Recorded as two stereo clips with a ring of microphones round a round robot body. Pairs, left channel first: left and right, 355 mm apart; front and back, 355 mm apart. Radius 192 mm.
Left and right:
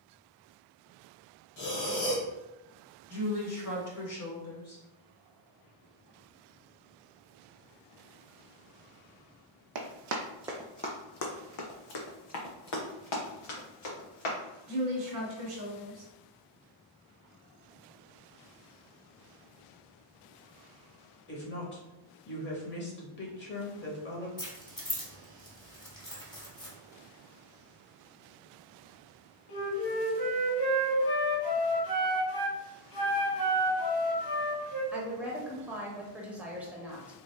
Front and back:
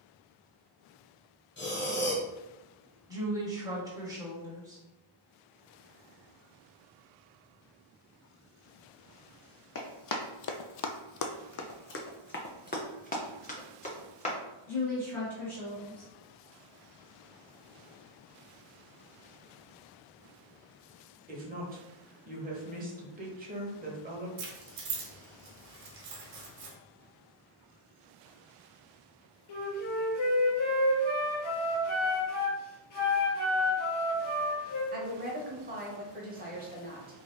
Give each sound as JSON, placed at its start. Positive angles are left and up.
{"t": 1.6, "sound": "breathing", "azimuth_deg": 55, "distance_m": 1.1}
{"t": 3.1, "sound": "a woman speaking", "azimuth_deg": 105, "distance_m": 1.5}
{"t": 9.8, "sound": "running footsteps", "azimuth_deg": -55, "distance_m": 0.6}
{"t": 14.7, "sound": "a woman speaking", "azimuth_deg": -85, "distance_m": 1.5}
{"t": 21.3, "sound": "a woman speaking", "azimuth_deg": 130, "distance_m": 1.0}
{"t": 24.4, "sound": "keys jangling", "azimuth_deg": 165, "distance_m": 1.1}
{"t": 29.5, "sound": "a flute", "azimuth_deg": 45, "distance_m": 1.4}
{"t": 34.9, "sound": "a woman speaking", "azimuth_deg": -170, "distance_m": 0.9}